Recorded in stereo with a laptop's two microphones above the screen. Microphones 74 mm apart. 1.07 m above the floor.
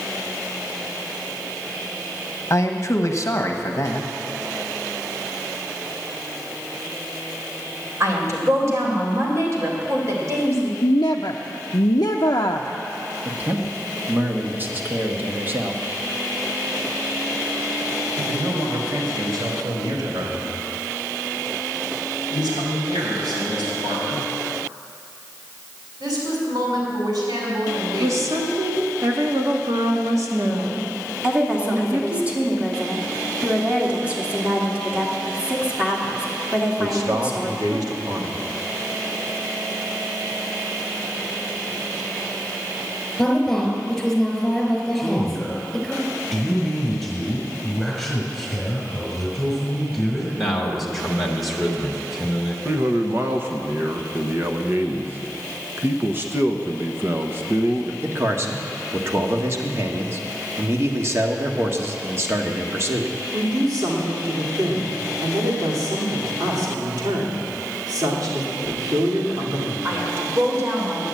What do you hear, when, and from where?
2.5 s a man speaking: 45° left (ahead or behind), 1.1 m
8.0 s a woman speaking: 45° right (ahead or behind), 4 m
10.8 s a woman speaking: 70° left (ahead or behind), 0.5 m
13.2 s a man speaking: 30° right (ahead or behind), 1.1 m
18.2 s a man speaking: 65° right (ahead or behind), 3.5 m
22.3 s a man speaking: 85° right, 5 m
26.0 s a woman speaking: 80° right, 5 m
28.0 s a woman speaking: 50° right (ahead or behind), 2 m
31.2 s a woman speaking: 20° right (ahead or behind), 2.5 m
36.8 s a man speaking: 60° right (ahead or behind), 1.9 m
43.2 s a woman speaking: centre (ahead or behind), 4 m
45.0 s a man speaking: 5° right (ahead or behind), 6.5 m
50.4 s a man speaking: centre (ahead or behind), 1.2 m
52.6 s a man speaking: 30° right (ahead or behind), 1.0 m
58.0 s a man speaking: 40° right (ahead or behind), 1.6 m
63.3 s a man speaking: 70° right (ahead or behind), 2.5 m
69.8 s a woman speaking: 40° right (ahead or behind), 4 m